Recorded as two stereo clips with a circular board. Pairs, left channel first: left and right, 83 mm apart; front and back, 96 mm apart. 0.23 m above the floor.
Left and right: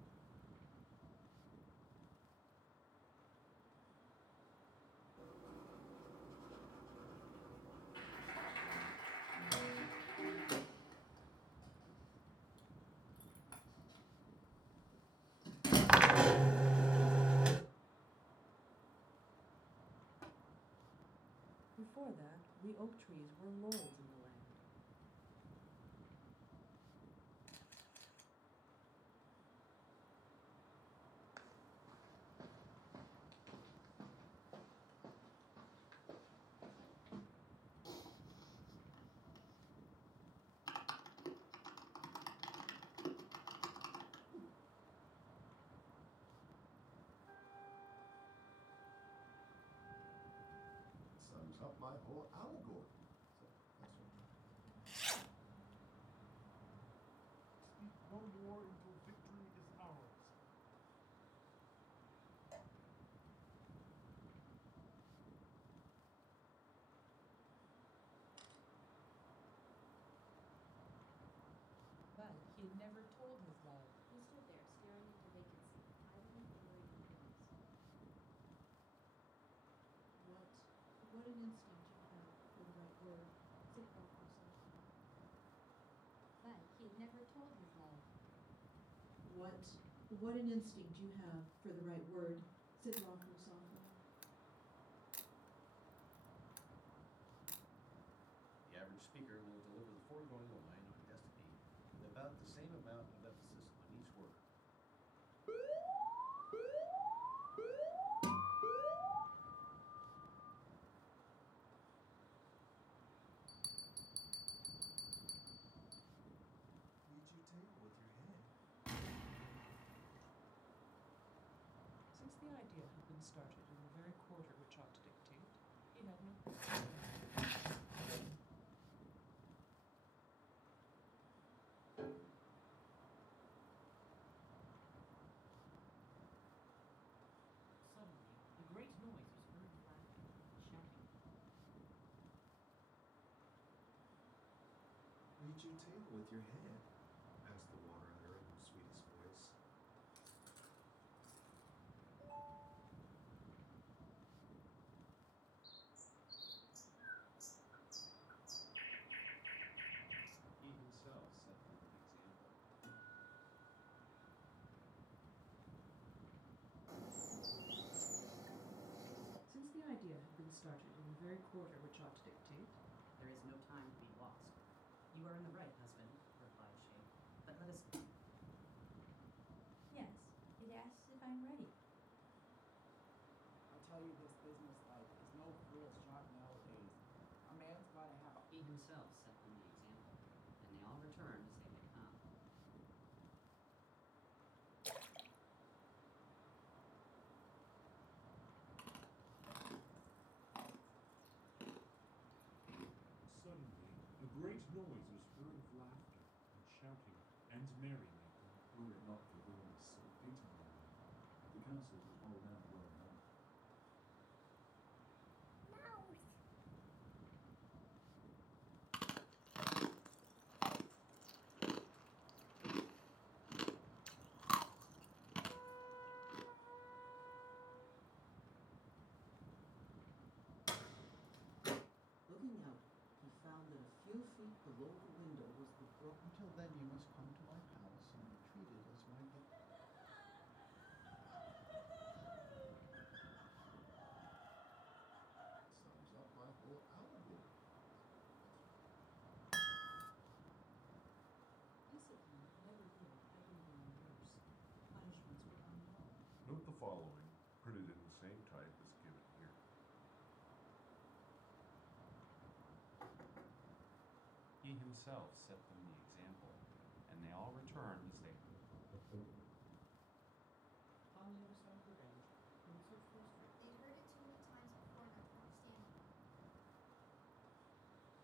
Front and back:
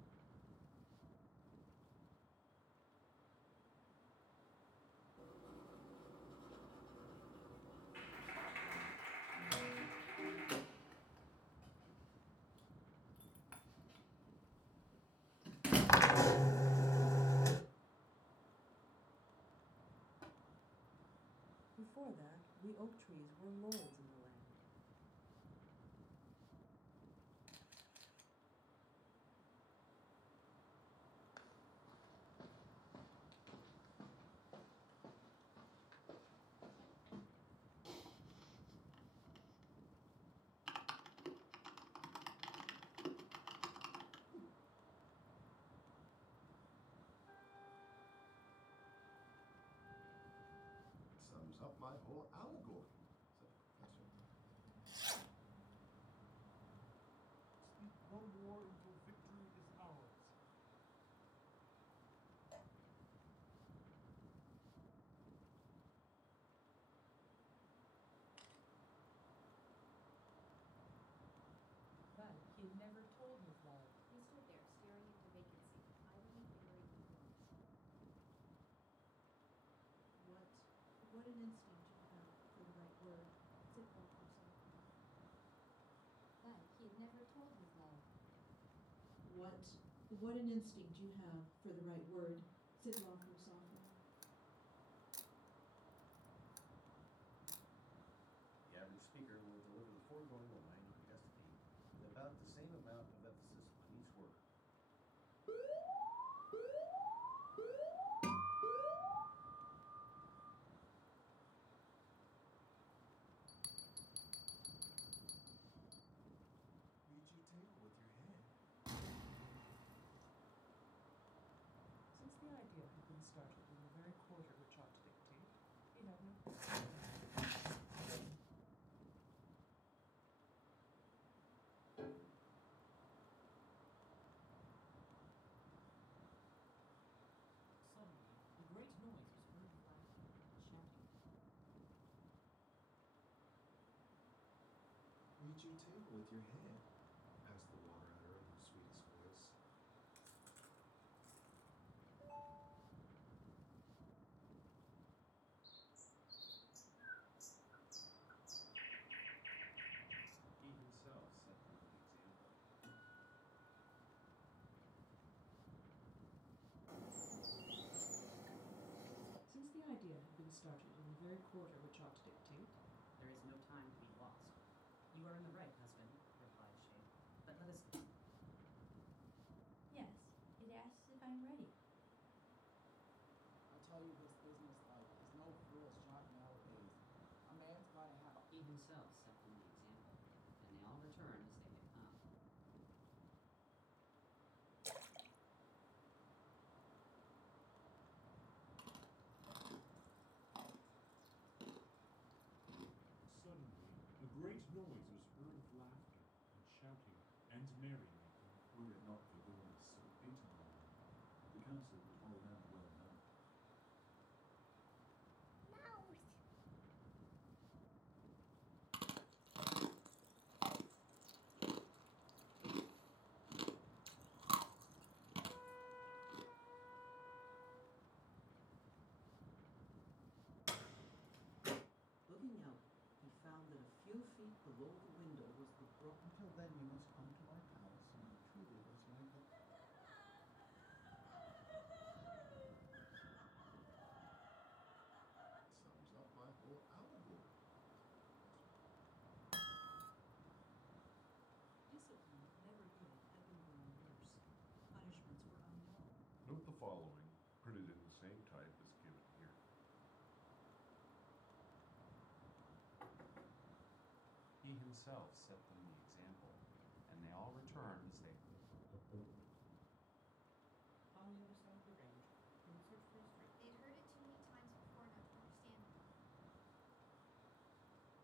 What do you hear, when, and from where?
5.2 s writing: 35° right, 4.5 m
7.9 s a clap: 115° left, 3 m
9.5 s a door slam: 105° left, 1.9 m
15.9 s a drill: 20° right, 0.7 m
20.2 s tapping: 145° left, 3 m
21.8 s a woman speaking: 140° right, 1.1 m
23.7 s a bell: 45° right, 5 m
27.5 s a camera shutter: 125° left, 1.0 m
31.4 s footsteps: 40° right, 0.6 m; by 37.2 s 45° right, 3.5 m
37.9 s typing on a keyboard: 100° left, 1.1 m
44.3 s a whoosh: 40° right, 4 m
47.2 s a flute: 60° right, 1.6 m
51.2 s a man speaking: 75° right, 2.5 m
53.8 s a zipper: 170° left, 0.7 m
57.6 s a man speaking: 140° left, 1.0 m
62.5 s dripping: 35° right, 2.5 m
68.4 s a camera shutter: 105° right, 0.9 m
72.1 s a woman speaking: 15° left, 1.5 m
74.1 s a woman speaking: 110° left, 3 m
80.2 s a woman speaking: 60° right, 3 m
86.4 s a woman speaking: 15° right, 1.9 m
89.2 s a woman speaking: 35° right, 4 m
92.9 s a camera shutter: 160° right, 0.6 m
98.7 s a man speaking: 5° right, 1.6 m
105.5 s an alarm: 10° left, 1.2 m
108.2 s a guitar: 75° right, 1.0 m
113.5 s a bell: 95° right, 1.0 m
117.1 s a man speaking: 55° right, 1.4 m
118.9 s an explosion: 160° left, 1.5 m
122.1 s a woman speaking: 5° right, 1.2 m
126.5 s scissors: 140° left, 1.2 m
132.0 s a piano: 35° right, 3.5 m
137.8 s a man speaking: 20° right, 2 m
145.4 s a man speaking: 30° right, 3.5 m
150.2 s chewing: 120° left, 1.7 m
152.2 s a ringtone: 65° right, 3.5 m
155.6 s a bird: 55° left, 1.4 m
160.6 s a man speaking: 120° left, 3 m
162.8 s a guitar: 60° left, 1.6 m
166.9 s a bird: 120° right, 1.5 m
169.5 s a woman speaking: 20° right, 4 m
173.2 s a man speaking: 45° right, 2 m
177.9 s a thud: 20° right, 2.5 m
179.9 s a woman speaking: 120° left, 1.4 m
183.7 s a woman speaking: 145° left, 1.8 m
188.5 s a man speaking: 20° right, 3 m
194.8 s a splash: 145° left, 0.5 m
198.8 s chewing: 155° left, 1.0 m
203.3 s a man speaking: 45° right, 4 m
208.7 s a man speaking: 100° left, 2 m
215.7 s a child speaking: 110° right, 0.6 m
218.9 s chewing: 165° left, 0.5 m
225.5 s a trumpet: 80° left, 1.4 m
230.7 s a door slam: 125° left, 2 m
232.3 s a woman speaking: 65° right, 2 m
236.2 s a man speaking: 15° right, 1.7 m
239.5 s laughter: 60° right, 5 m
245.7 s a man speaking: 90° left, 2.5 m
249.5 s a chime: 175° left, 0.5 m
251.9 s a woman speaking: 90° left, 2 m
256.4 s a man speaking: 55° left, 1.1 m
263.0 s knocking: 70° left, 1.6 m
264.6 s a man speaking: 40° right, 1.2 m
268.5 s laughter: 35° right, 3.5 m
271.1 s a man speaking: 110° left, 3.5 m
273.6 s a woman speaking: 80° left, 2 m